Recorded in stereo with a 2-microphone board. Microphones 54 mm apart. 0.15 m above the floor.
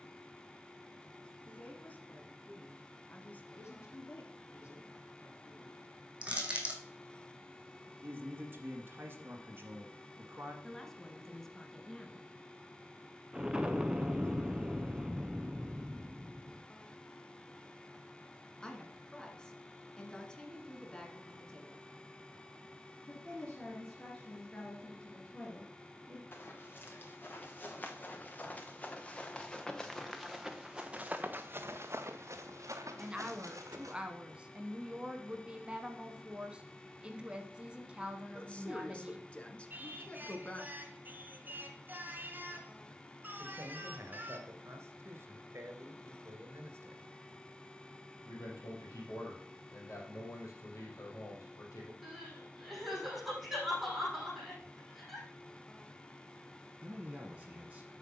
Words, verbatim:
He is needed to be enticed, Doctor Joel. The crime... The last one is in his pocket now. I have the price. And D'Artagnan threw the bag on the table. To finish our instructions relative to the toilet, we... An hour, two hours, and New York would be metamorphosed into a dizzy cauldron of humanity. Seriously, Dent, we can't go back. Pretending to have that the Constitution fairly before the minister. We've been told to keep order, and that no one is to leave their homes or take it. Oh, God! I know he is.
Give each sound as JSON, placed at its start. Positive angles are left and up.
{"t": 1.5, "sound": "a woman speaking", "side_deg": 30, "distance_m": 1.7}
{"t": 3.5, "sound": "a woman speaking", "side_deg": 55, "distance_m": 4.0}
{"t": 6.2, "sound": "crushing", "side_deg": -20, "distance_m": 1.8}
{"t": 8.0, "sound": "a man speaking", "side_deg": -40, "distance_m": 1.9}
{"t": 10.6, "sound": "a woman speaking", "side_deg": 5, "distance_m": 1.6}
{"t": 13.3, "sound": "an explosion", "side_deg": -15, "distance_m": 0.9}
{"t": 18.6, "sound": "a woman speaking", "side_deg": 15, "distance_m": 2.0}
{"t": 23.1, "sound": "a woman speaking", "side_deg": 15, "distance_m": 2.5}
{"t": 26.3, "sound": "running footsteps", "side_deg": 40, "distance_m": 3.0}
{"t": 33.0, "sound": "a woman speaking", "side_deg": -20, "distance_m": 1.1}
{"t": 38.4, "sound": "a woman speaking", "side_deg": 20, "distance_m": 1.5}
{"t": 39.7, "sound": "singing", "side_deg": -35, "distance_m": 1.2}
{"t": 43.4, "sound": "a man speaking", "side_deg": -55, "distance_m": 1.9}
{"t": 48.2, "sound": "a man speaking", "side_deg": 75, "distance_m": 4.0}
{"t": 52.0, "sound": "crying", "side_deg": 0, "distance_m": 5.5}
{"t": 56.8, "sound": "a man speaking", "side_deg": -25, "distance_m": 1.2}